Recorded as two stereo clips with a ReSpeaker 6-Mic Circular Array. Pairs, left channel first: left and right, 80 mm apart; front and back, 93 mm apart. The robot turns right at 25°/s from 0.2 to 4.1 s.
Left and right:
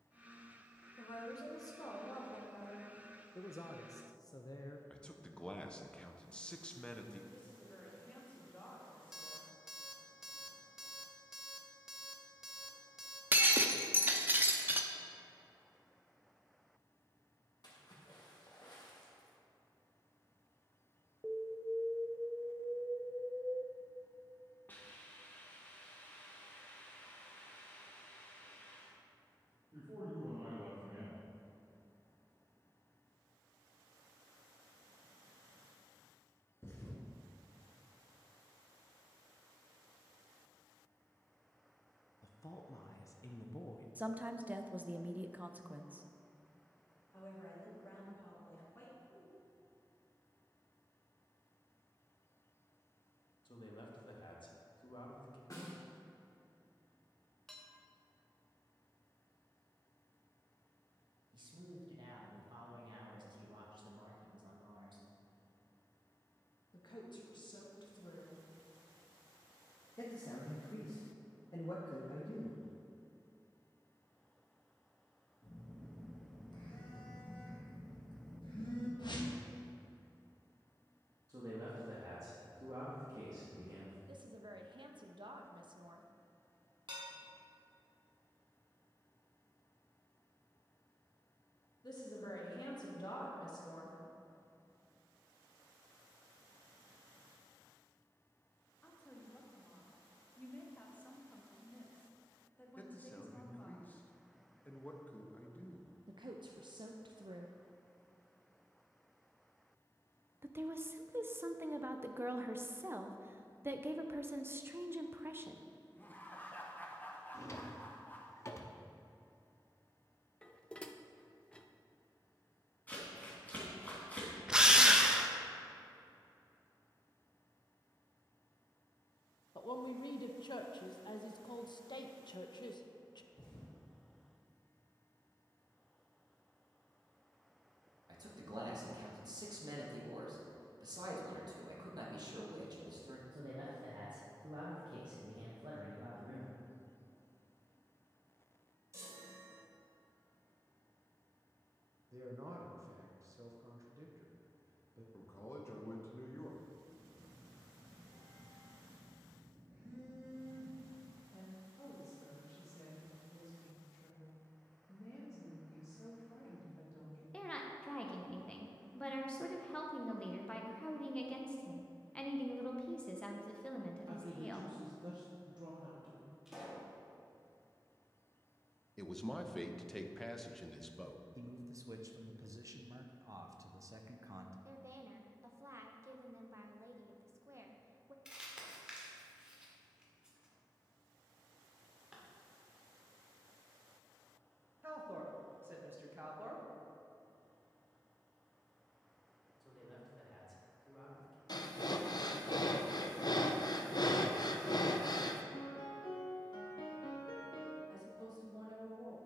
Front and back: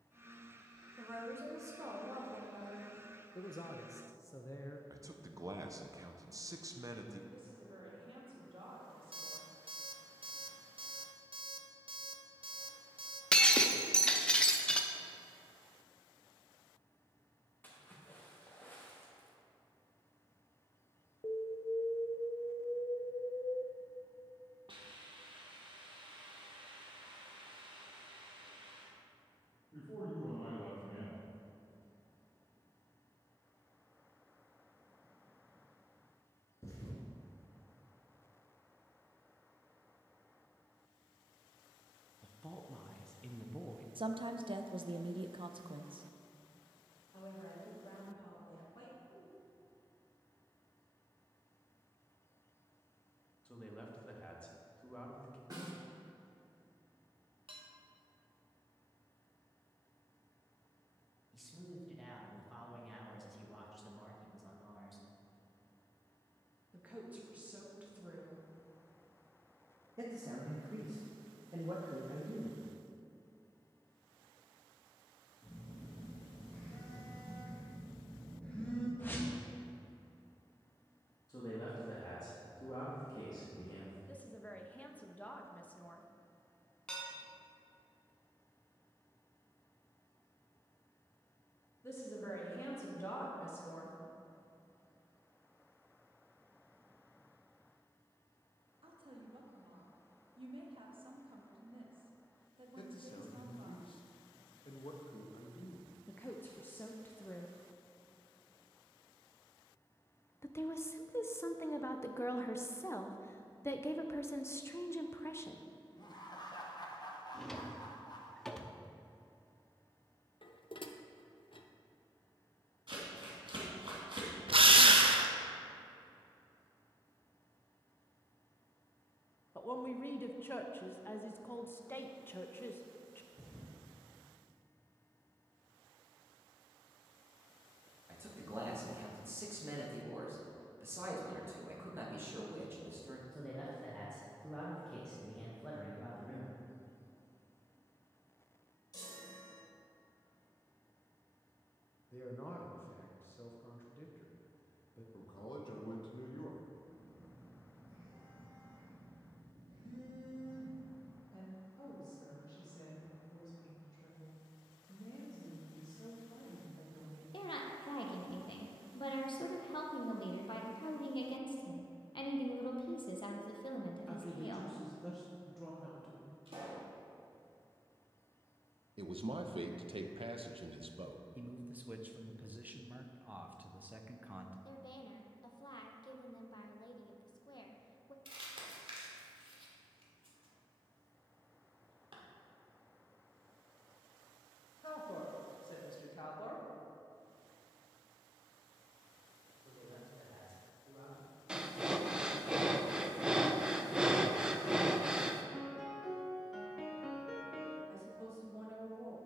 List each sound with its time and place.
1.0 s a woman speaking: 110° left, 1.2 m; by 2.9 s 155° left, 1.2 m
3.4 s a man speaking: 35° left, 0.5 m; by 4.8 s 55° left, 0.5 m
4.9 s a man speaking: 160° left, 0.6 m
7.3 s a woman speaking: 160° left, 2 m
9.1 s an alarm clock: 170° right, 0.7 m
13.3 s breaking glass: 65° right, 0.6 m
17.6 s a splash: 65° left, 1.6 m
21.2 s an alarm: straight ahead, 0.6 m
24.7 s a hiss: 155° left, 1.2 m
29.7 s a man speaking: 45° right, 3.5 m
36.6 s a thud: 40° left, 1.6 m
42.2 s a woman speaking: 80° left, 0.6 m
44.0 s a woman speaking: 160° right, 0.6 m
47.1 s a woman speaking: 30° left, 2 m
53.5 s a man speaking: 75° left, 1.3 m
55.5 s a snare drum: 135° left, 2.5 m
57.5 s dishes clattering: 175° left, 1.1 m
61.3 s a man speaking: 90° right, 1.8 m
66.7 s a woman speaking: 105° left, 1.7 m
70.0 s a man speaking: 130° left, 1.3 m
75.4 s a phone buzzing: 75° left, 1.9 m
79.0 s a whoosh: 70° left, 1.0 m
81.3 s a man speaking: 45° right, 1.5 m
84.1 s a woman speaking: 75° right, 0.8 m
86.9 s dishes clattering: 80° right, 1.9 m
91.8 s a woman speaking: 60° left, 2.0 m
98.8 s a woman speaking: 160° left, 1.3 m
102.8 s a man speaking: 20° left, 1.0 m
106.1 s a woman speaking: 70° right, 0.5 m
110.4 s a woman speaking: 45° right, 0.6 m
116.0 s laughter: 25° left, 1.1 m
117.3 s a drawer: 85° left, 0.7 m
120.4 s dishes clattering: 15° left, 0.6 m
122.9 s crumpling: 160° left, 2.5 m
124.5 s a drill: 170° right, 0.6 m
129.6 s a woman speaking: 65° left, 0.7 m
133.3 s a thud: 90° left, 2 m
138.1 s a man speaking: 115° right, 1.7 m
143.3 s a man speaking: 80° right, 1.3 m
148.9 s a chime: 40° right, 1.8 m
152.1 s a man speaking: 55° right, 0.9 m
155.1 s a man speaking: 35° left, 0.8 m
156.8 s a phone buzzing: 145° right, 2.5 m
161.3 s a woman speaking: 45° left, 1.8 m
167.3 s a woman speaking: 15° left, 0.8 m
174.1 s a woman speaking: 90° right, 1.1 m
176.4 s a pop: 170° right, 2.5 m
179.0 s a man speaking: 175° left, 0.7 m
181.3 s a man speaking: 115° right, 0.7 m
184.7 s a woman speaking: 35° right, 0.8 m
188.2 s crumpling: 165° right, 1.7 m
194.8 s a woman speaking: 25° right, 1.6 m
199.6 s a man speaking: straight behind, 2.5 m
201.5 s breathing: 100° left, 0.6 m
205.5 s a piano: 90° left, 1.3 m
207.9 s a woman speaking: 120° right, 2 m